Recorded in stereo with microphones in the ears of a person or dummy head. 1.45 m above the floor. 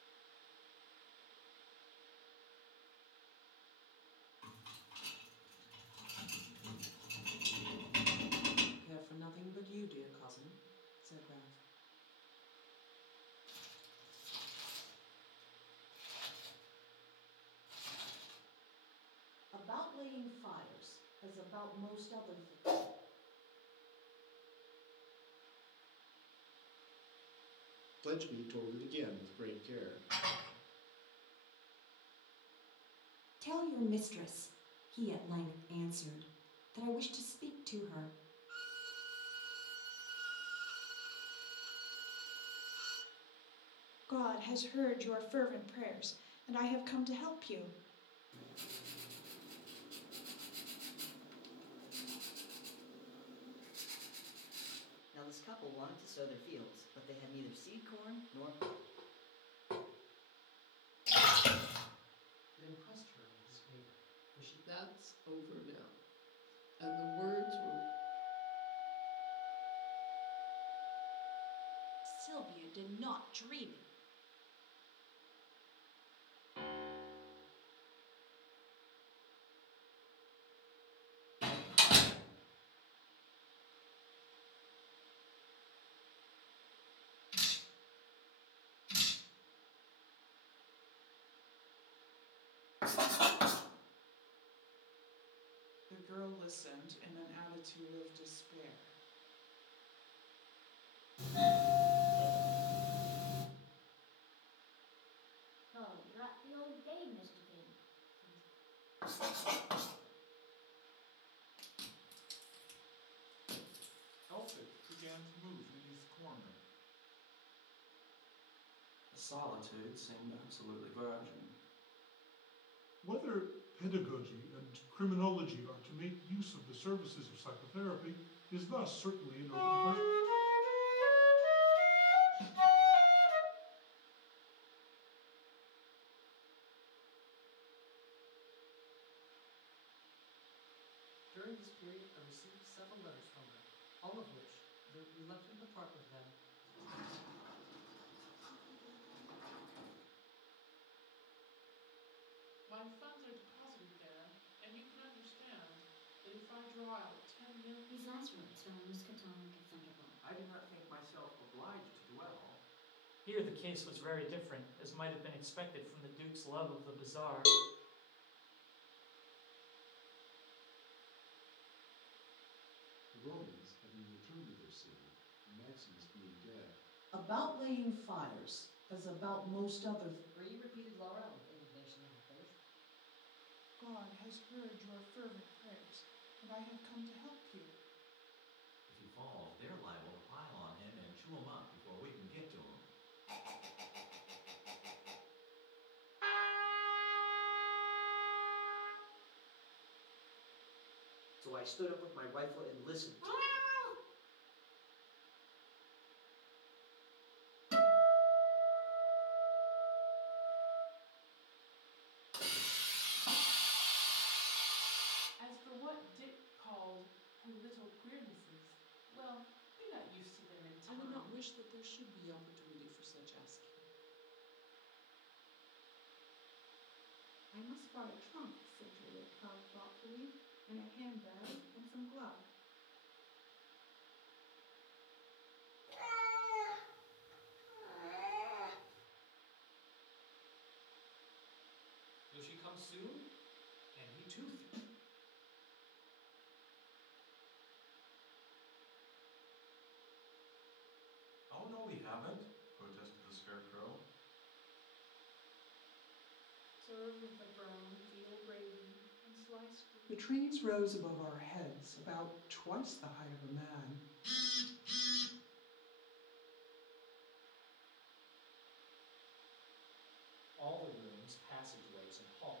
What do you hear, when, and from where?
4.4 s a rattle: 55° right (ahead or behind), 1.5 m
8.7 s a woman speaking: 40° left (ahead or behind), 0.8 m
13.5 s crumpling: 60° right (ahead or behind), 0.9 m
19.5 s a woman speaking: 50° right (ahead or behind), 0.7 m
22.6 s a whoosh: 5° right (ahead or behind), 0.9 m
28.0 s a man speaking: 60° right (ahead or behind), 0.6 m
30.1 s dishes clattering: 70° right (ahead or behind), 1.4 m
33.4 s a woman speaking: 25° right (ahead or behind), 1.2 m
38.5 s a violin: 70° right (ahead or behind), 0.5 m
44.1 s a woman speaking: 60° left (ahead or behind), 0.6 m
48.3 s writing: 45° right (ahead or behind), 1.1 m
55.1 s a man speaking: 55° left (ahead or behind), 0.5 m
58.6 s dishes clattering: 50° right (ahead or behind), 0.6 m
61.1 s a splash: 55° left (ahead or behind), 0.7 m
62.6 s a man speaking: 70° right (ahead or behind), 1.7 m
64.7 s a woman speaking: 65° right (ahead or behind), 0.6 m
66.8 s a flute: 50° right (ahead or behind), 1.5 m
72.0 s a woman speaking: 40° right (ahead or behind), 0.5 m
76.6 s a piano: 35° right (ahead or behind), 0.8 m
81.4 s a door slam: 45° right (ahead or behind), 0.9 m
87.3 s dripping: 55° right (ahead or behind), 1.3 m
92.8 s writing: 55° right (ahead or behind), 1.5 m
95.9 s a woman speaking: 50° right (ahead or behind), 0.6 m
101.2 s a doorbell: 85° right, 1.6 m
105.7 s a woman speaking: 70° right (ahead or behind), 0.9 m
109.0 s writing: 25° right (ahead or behind), 1.4 m
111.6 s chewing: 20° right (ahead or behind), 0.8 m
114.3 s a man speaking: 80° right, 0.8 m
119.1 s a man speaking: 55° right (ahead or behind), 1.0 m
123.0 s a man speaking: centre (ahead or behind), 1.0 m
129.5 s a flute: 25° right (ahead or behind), 1.2 m
132.4 s a snare drum: 55° right (ahead or behind), 0.7 m
141.3 s a man speaking: 75° right (ahead or behind), 1.7 m
146.6 s a sliding door: 55° right (ahead or behind), 2.0 m
152.7 s a woman speaking: 40° right (ahead or behind), 1.0 m
157.9 s a woman speaking: 25° right (ahead or behind), 0.9 m
160.2 s a man speaking: 80° right, 1.6 m
163.3 s a man speaking: 10° left (ahead or behind), 0.6 m
167.4 s a cowbell: 45° left (ahead or behind), 0.6 m
173.1 s a man speaking: 25° right (ahead or behind), 1.2 m
177.1 s a woman speaking: 50° right (ahead or behind), 1.1 m
180.3 s a man speaking: 35° right (ahead or behind), 1.5 m
183.8 s a woman speaking: 20° right (ahead or behind), 0.6 m
188.9 s a man speaking: 60° right (ahead or behind), 1.0 m
193.3 s a squeak: 10° right (ahead or behind), 1.6 m
196.2 s a trumpet: 60° right (ahead or behind), 1.4 m
201.4 s a man speaking: 15° right (ahead or behind), 1.3 m
203.2 s a cat meowing: 45° right (ahead or behind), 1.1 m
207.7 s a guitar: 80° right, 1.8 m
212.3 s a hiss: 70° right (ahead or behind), 1.0 m
215.4 s a woman speaking: 80° right, 1.8 m
220.9 s a woman speaking: 65° right (ahead or behind), 0.7 m
227.5 s a woman speaking: 45° right (ahead or behind), 1.1 m
231.4 s a snare drum: 50° right (ahead or behind), 1.7 m
235.9 s a cat meowing: 40° right (ahead or behind), 0.9 m
242.3 s a man speaking: 35° right (ahead or behind), 1.1 m
244.7 s a snare drum: 40° right (ahead or behind), 0.7 m
251.5 s a man speaking: 75° right (ahead or behind), 1.7 m
256.8 s a woman speaking: 5° right (ahead or behind), 0.9 m
260.1 s a woman speaking: 50° left (ahead or behind), 0.7 m
264.2 s a phone buzzing: 5° right (ahead or behind), 1.1 m
270.6 s a man speaking: 50° right (ahead or behind), 1.3 m